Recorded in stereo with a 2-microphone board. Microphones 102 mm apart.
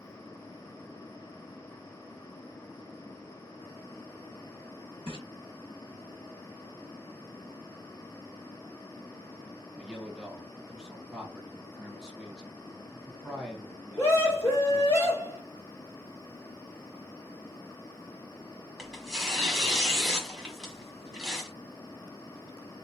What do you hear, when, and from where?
5.1 s a splash: 55° left (ahead or behind), 1.4 m
9.8 s a man speaking: 5° right (ahead or behind), 1.3 m
13.9 s a scream: 25° left (ahead or behind), 1.7 m
18.8 s tearing paper: 5° left (ahead or behind), 1.2 m